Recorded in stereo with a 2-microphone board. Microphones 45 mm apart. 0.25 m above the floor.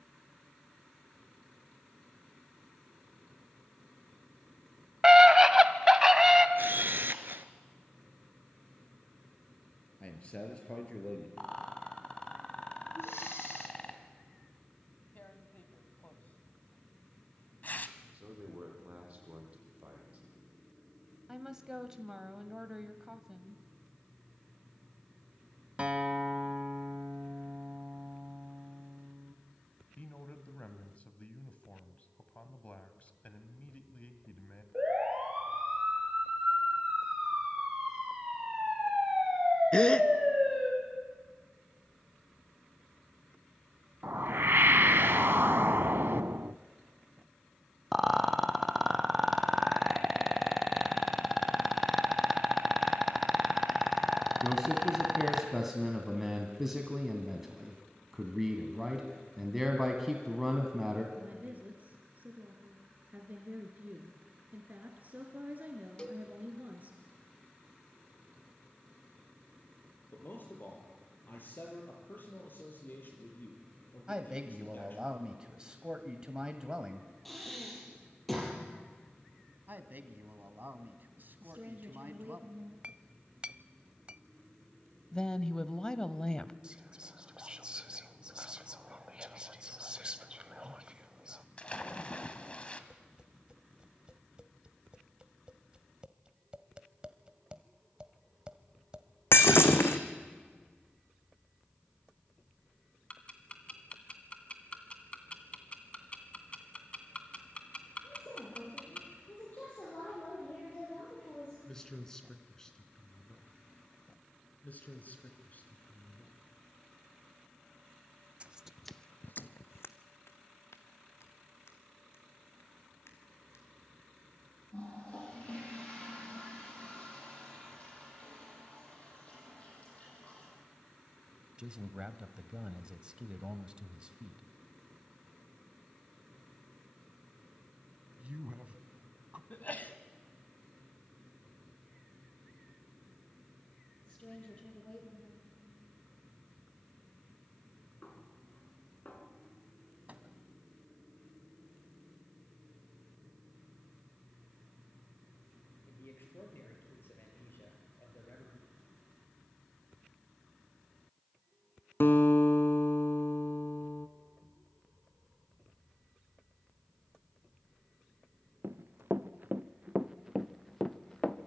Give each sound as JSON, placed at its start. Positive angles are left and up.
{"t": 5.0, "sound": "a scream", "side_deg": -15, "distance_m": 1.2}
{"t": 6.6, "sound": "a camera shutter", "side_deg": -60, "distance_m": 1.0}
{"t": 10.0, "sound": "a man speaking", "side_deg": 30, "distance_m": 4.5}
{"t": 11.4, "sound": "a rattle", "side_deg": 25, "distance_m": 2.0}
{"t": 12.9, "sound": "breathing", "side_deg": 70, "distance_m": 4.0}
{"t": 15.2, "sound": "tearing paper", "side_deg": 45, "distance_m": 1.3}
{"t": 18.1, "sound": "a man speaking", "side_deg": -35, "distance_m": 8.0}
{"t": 21.3, "sound": "a woman speaking", "side_deg": -15, "distance_m": 1.0}
{"t": 25.8, "sound": "a guitar", "side_deg": -30, "distance_m": 1.5}
{"t": 30.0, "sound": "a man speaking", "side_deg": 35, "distance_m": 1.8}
{"t": 34.7, "sound": "a siren", "side_deg": -15, "distance_m": 7.5}
{"t": 39.7, "sound": "a gasp", "side_deg": 25, "distance_m": 0.9}
{"t": 44.0, "sound": "a whoosh", "side_deg": -65, "distance_m": 0.6}
{"t": 47.9, "sound": "a rattle", "side_deg": 0, "distance_m": 1.7}
{"t": 54.4, "sound": "a man speaking", "side_deg": -10, "distance_m": 2.0}
{"t": 61.1, "sound": "a woman speaking", "side_deg": -40, "distance_m": 3.0}
{"t": 66.0, "sound": "a cowbell", "side_deg": 25, "distance_m": 1.8}
{"t": 70.1, "sound": "a man speaking", "side_deg": 50, "distance_m": 7.0}
{"t": 74.1, "sound": "a man speaking", "side_deg": -20, "distance_m": 1.4}
{"t": 77.2, "sound": "breathing", "side_deg": 5, "distance_m": 6.5}
{"t": 79.7, "sound": "a man speaking", "side_deg": -50, "distance_m": 2.0}
{"t": 81.4, "sound": "a woman speaking", "side_deg": -50, "distance_m": 3.0}
{"t": 82.8, "sound": "a clink", "side_deg": -25, "distance_m": 0.5}
{"t": 85.1, "sound": "a woman speaking", "side_deg": 20, "distance_m": 1.0}
{"t": 86.6, "sound": "whispering", "side_deg": -25, "distance_m": 1.0}
{"t": 91.6, "sound": "a splash", "side_deg": 30, "distance_m": 1.6}
{"t": 92.9, "sound": "tapping", "side_deg": -25, "distance_m": 1.3}
{"t": 99.3, "sound": "breaking glass", "side_deg": 70, "distance_m": 2.0}
{"t": 103.1, "sound": "ticking", "side_deg": 30, "distance_m": 2.0}
{"t": 108.0, "sound": "a woman speaking", "side_deg": 45, "distance_m": 9.0}
{"t": 111.7, "sound": "a man speaking", "side_deg": 15, "distance_m": 3.0}
{"t": 114.6, "sound": "a man speaking", "side_deg": 40, "distance_m": 3.0}
{"t": 118.4, "sound": "footsteps", "side_deg": -30, "distance_m": 0.8}
{"t": 124.7, "sound": "a toilet flushing", "side_deg": 30, "distance_m": 8.5}
{"t": 131.6, "sound": "a man speaking", "side_deg": -25, "distance_m": 1.3}
{"t": 138.2, "sound": "a man speaking", "side_deg": -30, "distance_m": 1.5}
{"t": 139.5, "sound": "a sneeze", "side_deg": 45, "distance_m": 1.8}
{"t": 144.1, "sound": "a woman speaking", "side_deg": 30, "distance_m": 8.0}
{"t": 148.0, "sound": "a snare drum", "side_deg": 40, "distance_m": 3.5}
{"t": 150.1, "sound": "a microwave", "side_deg": -40, "distance_m": 1.8}
{"t": 155.9, "sound": "a man speaking", "side_deg": 60, "distance_m": 6.0}
{"t": 162.0, "sound": "a guitar", "side_deg": 60, "distance_m": 1.5}
{"t": 168.6, "sound": "running footsteps", "side_deg": -75, "distance_m": 1.2}